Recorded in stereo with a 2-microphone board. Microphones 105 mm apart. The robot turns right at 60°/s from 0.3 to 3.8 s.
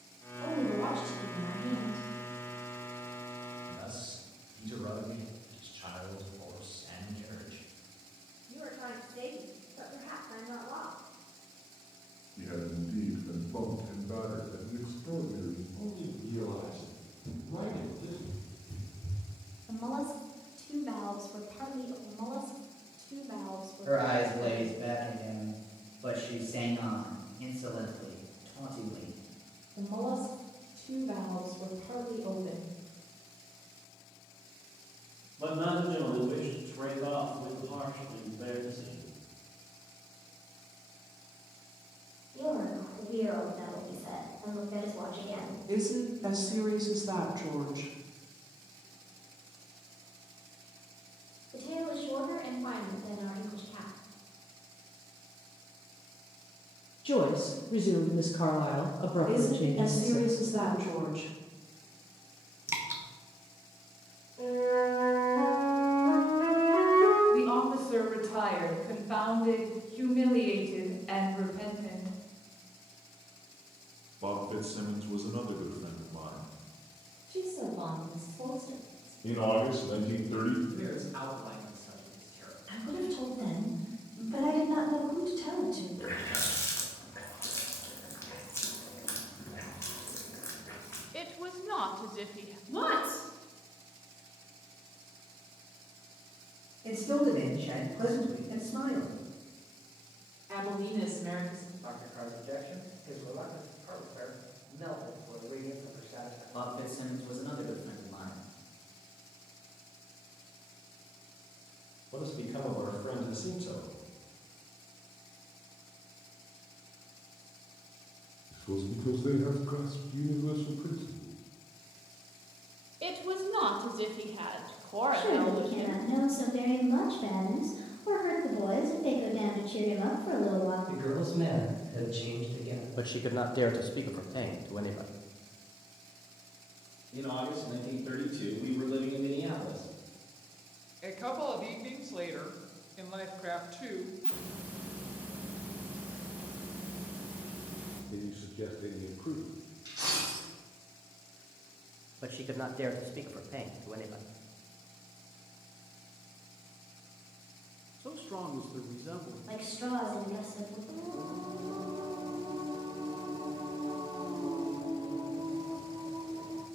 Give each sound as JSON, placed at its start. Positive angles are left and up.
{"t": 0.4, "sound": "a woman speaking", "azimuth_deg": -45, "distance_m": 2.5}
{"t": 3.7, "sound": "a man speaking", "side_deg": -55, "distance_m": 1.3}
{"t": 8.5, "sound": "a woman speaking", "side_deg": -85, "distance_m": 1.8}
{"t": 12.4, "sound": "a man speaking", "side_deg": 25, "distance_m": 1.6}
{"t": 15.7, "sound": "a man speaking", "side_deg": 80, "distance_m": 2.5}
{"t": 17.2, "sound": "a cupboard door", "side_deg": 45, "distance_m": 2.0}
{"t": 19.7, "sound": "a woman speaking", "side_deg": 5, "distance_m": 1.3}
{"t": 22.0, "sound": "a woman speaking", "side_deg": -40, "distance_m": 1.2}
{"t": 23.9, "sound": "a man speaking", "side_deg": -65, "distance_m": 2.5}
{"t": 29.8, "sound": "a woman speaking", "side_deg": -80, "distance_m": 1.0}
{"t": 35.4, "sound": "a man speaking", "side_deg": -25, "distance_m": 2.5}
{"t": 42.3, "sound": "a woman speaking", "side_deg": -25, "distance_m": 3.0}
{"t": 45.7, "sound": "a woman speaking", "side_deg": -40, "distance_m": 1.1}
{"t": 51.5, "sound": "a woman speaking", "side_deg": 55, "distance_m": 1.9}
{"t": 57.0, "sound": "a woman speaking", "side_deg": 55, "distance_m": 0.5}
{"t": 59.3, "sound": "a woman speaking", "side_deg": -80, "distance_m": 1.4}
{"t": 62.7, "sound": "dripping", "side_deg": -25, "distance_m": 0.7}
{"t": 64.4, "sound": "a flute", "side_deg": -50, "distance_m": 2.5}
{"t": 67.3, "sound": "a woman speaking", "side_deg": 5, "distance_m": 1.9}
{"t": 74.2, "sound": "a man speaking", "side_deg": -70, "distance_m": 1.0}
{"t": 77.3, "sound": "a woman speaking", "side_deg": -85, "distance_m": 1.4}
{"t": 79.2, "sound": "a man speaking", "side_deg": 75, "distance_m": 0.9}
{"t": 80.7, "sound": "a man speaking", "side_deg": -20, "distance_m": 2.5}
{"t": 82.7, "sound": "a woman speaking", "side_deg": -40, "distance_m": 3.0}
{"t": 86.0, "sound": "a running tap", "side_deg": 25, "distance_m": 0.9}
{"t": 91.1, "sound": "a woman speaking", "side_deg": 5, "distance_m": 0.5}
{"t": 92.7, "sound": "a woman speaking", "side_deg": 15, "distance_m": 1.1}
{"t": 96.8, "sound": "a man speaking", "side_deg": -75, "distance_m": 2.0}
{"t": 100.5, "sound": "a woman speaking", "side_deg": -25, "distance_m": 3.0}
{"t": 101.8, "sound": "a man speaking", "side_deg": -65, "distance_m": 2.5}
{"t": 106.5, "sound": "a man speaking", "side_deg": 55, "distance_m": 1.3}
{"t": 112.1, "sound": "a man speaking", "side_deg": 60, "distance_m": 1.2}
{"t": 118.5, "sound": "a man speaking", "side_deg": 40, "distance_m": 0.7}
{"t": 123.0, "sound": "a woman speaking", "side_deg": -60, "distance_m": 0.6}
{"t": 125.1, "sound": "a woman speaking", "side_deg": 65, "distance_m": 0.8}
{"t": 130.9, "sound": "a man speaking", "side_deg": -80, "distance_m": 2.5}
{"t": 133.0, "sound": "a man speaking", "side_deg": 45, "distance_m": 0.6}
{"t": 137.1, "sound": "a man speaking", "side_deg": -50, "distance_m": 1.8}
{"t": 141.0, "sound": "a woman speaking", "side_deg": -5, "distance_m": 0.8}
{"t": 144.2, "sound": "a hiss", "side_deg": -15, "distance_m": 0.8}
{"t": 148.1, "sound": "a man speaking", "side_deg": 60, "distance_m": 0.5}
{"t": 149.8, "sound": "a dropped coin", "side_deg": -40, "distance_m": 2.5}
{"t": 152.2, "sound": "a man speaking", "side_deg": -20, "distance_m": 0.6}
{"t": 158.0, "sound": "a man speaking", "side_deg": -15, "distance_m": 0.6}
{"t": 159.5, "sound": "a woman speaking", "side_deg": -20, "distance_m": 2.5}
{"t": 160.9, "sound": "singing", "side_deg": -40, "distance_m": 0.6}